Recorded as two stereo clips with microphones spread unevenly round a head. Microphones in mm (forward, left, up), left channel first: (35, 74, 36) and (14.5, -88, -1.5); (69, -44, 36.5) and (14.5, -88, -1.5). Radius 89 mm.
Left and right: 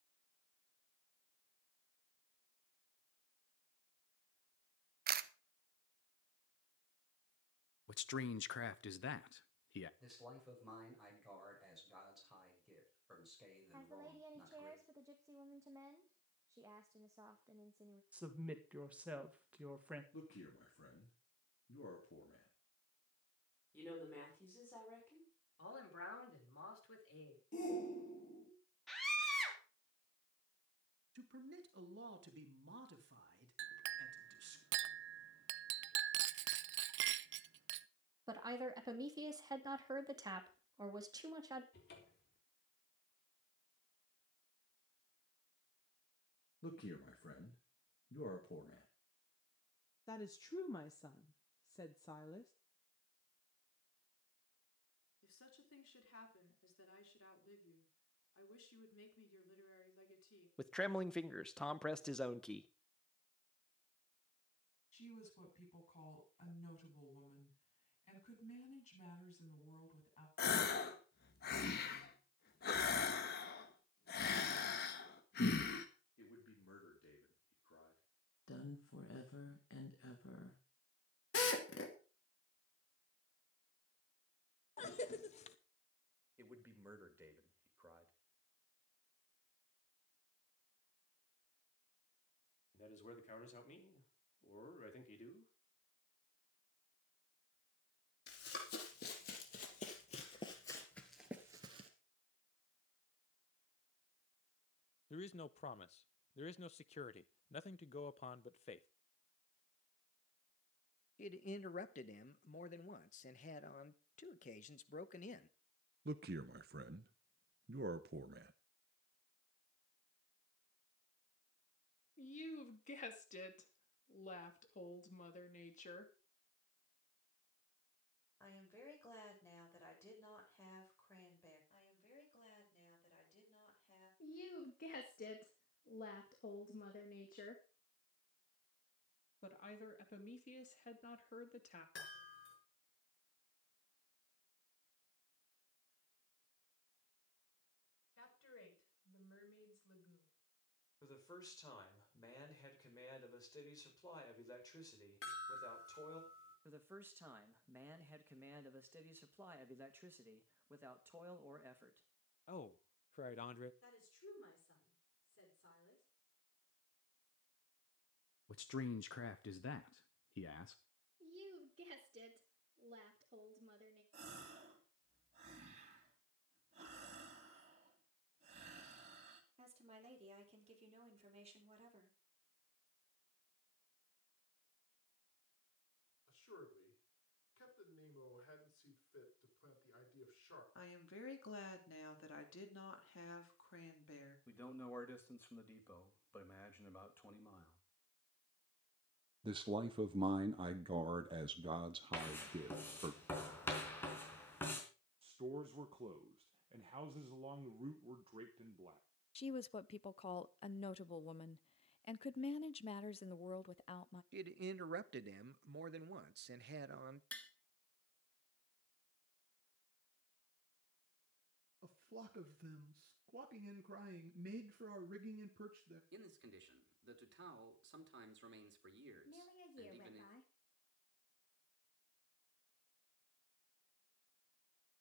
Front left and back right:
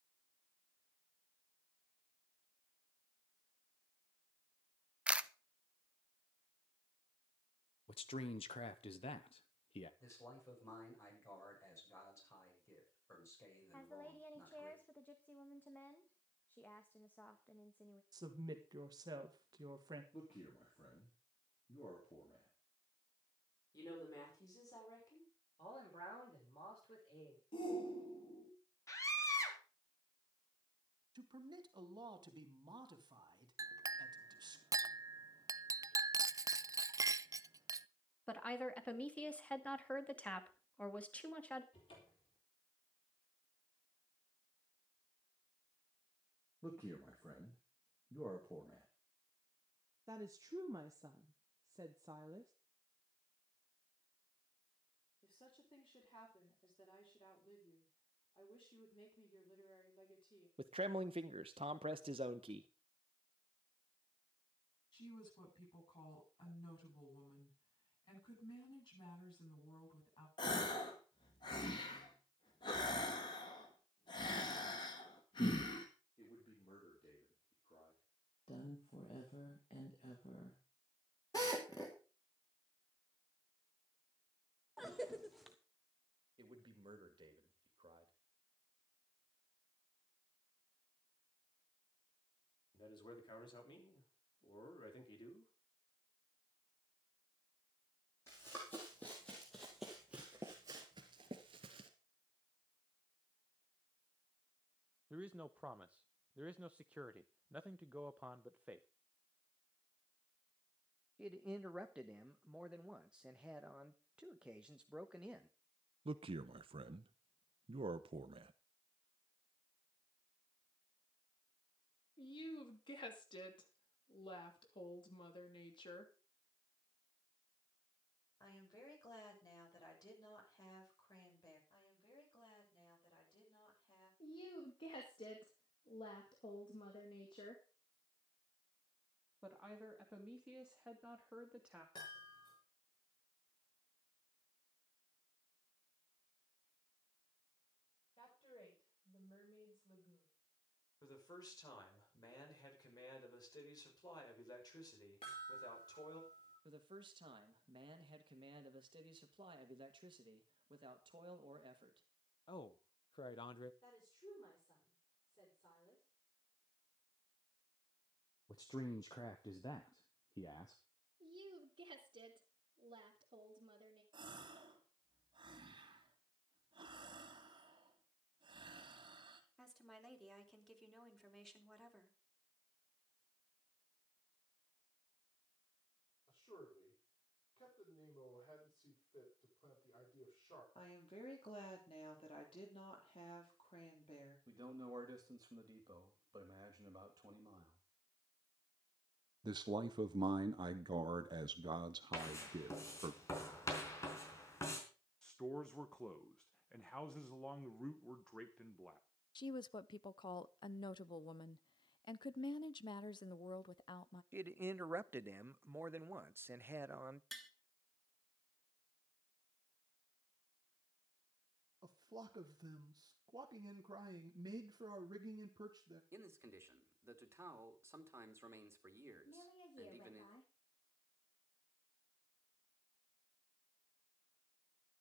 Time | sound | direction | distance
5.1 | a camera shutter | 65° right | 0.8 m
7.9 | a man speaking | 65° left | 0.9 m
10.0 | a man speaking | 10° right | 8 m
13.7 | a woman speaking | 25° right | 1.7 m
18.1 | a woman speaking | straight behind | 1.7 m
20.1 | a man speaking | 90° left | 3 m
23.7 | a woman speaking | 5° left | 6 m
25.6 | a man speaking | 90° left | 5.5 m
27.5 | a shout | 40° left | 3 m
28.9 | a scream | 5° right | 4 m
31.1 | a man speaking | 125° right | 3 m
33.6 | a clink | 80° right | 0.5 m
38.3 | a woman speaking | 25° right | 2 m
41.7 | a cupboard door | 60° left | 3.5 m
46.6 | a man speaking | 120° left | 1.8 m
50.1 | a woman speaking | 155° left | 0.8 m
55.2 | a woman speaking | 95° left | 4.5 m
60.6 | a man speaking | 165° left | 0.7 m
64.9 | a woman speaking | 35° left | 9.5 m
70.4 | a gasp | 60° left | 1.7 m
76.2 | a man speaking | 95° left | 4 m
78.5 | a woman speaking | 80° left | 1.8 m
81.3 | a drill | 105° left | 2.5 m
84.8 | a cough | 140° left | 1.1 m
86.4 | a man speaking | 175° right | 2 m
92.7 | a man speaking | 35° left | 3 m
98.3 | running footsteps | 100° left | 4.5 m
105.1 | a man speaking | 120° left | 0.5 m
111.2 | a man speaking | 120° left | 0.9 m
116.0 | a man speaking | 140° right | 0.7 m
122.2 | a woman speaking | 35° left | 3 m
128.4 | a woman speaking | 10° left | 8 m
131.7 | a woman speaking | 35° left | 8.5 m
134.2 | a woman speaking | 45° left | 2 m
139.4 | a woman speaking | 135° left | 2 m
141.9 | a chime | 80° left | 6 m
148.2 | a woman speaking | 90° left | 6.5 m
151.0 | a man speaking | 15° left | 5.5 m
155.2 | a chime | 90° left | 5 m
156.7 | a man speaking | straight behind | 1.7 m
162.5 | a man speaking | 40° left | 0.9 m
163.8 | a woman speaking | 95° left | 5.5 m
168.5 | a man speaking | 110° left | 0.6 m
171.2 | a woman speaking | 155° right | 2.5 m
174.1 | a gasp | 150° right | 3 m
179.6 | a woman speaking | 45° right | 4 m
186.3 | a man speaking | 90° left | 6 m
190.8 | a woman speaking | 80° left | 3 m
194.5 | a man speaking | 160° left | 2 m
199.4 | a man speaking | 160° right | 0.7 m
202.1 | writing | 10° left | 4 m
205.2 | a man speaking | 40° right | 1.4 m
209.3 | a woman speaking | 25° left | 0.6 m
214.3 | a man speaking | 90° right | 0.7 m
217.3 | tapping | 35° left | 1.0 m
221.8 | a man speaking | 135° right | 1.5 m
226.1 | a man speaking | 80° right | 2.5 m
229.2 | a woman speaking | 40° left | 3 m